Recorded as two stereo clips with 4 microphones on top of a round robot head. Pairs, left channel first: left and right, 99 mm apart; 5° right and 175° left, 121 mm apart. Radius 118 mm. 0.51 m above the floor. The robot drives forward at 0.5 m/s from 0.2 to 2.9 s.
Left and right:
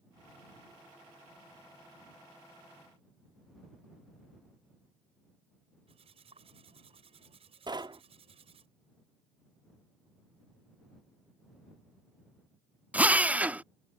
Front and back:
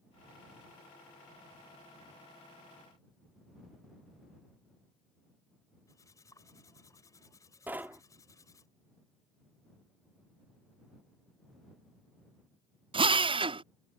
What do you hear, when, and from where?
5.9 s cutlery clinking: 70° right
7.7 s knocking: 110° right
12.9 s a drill: 160° right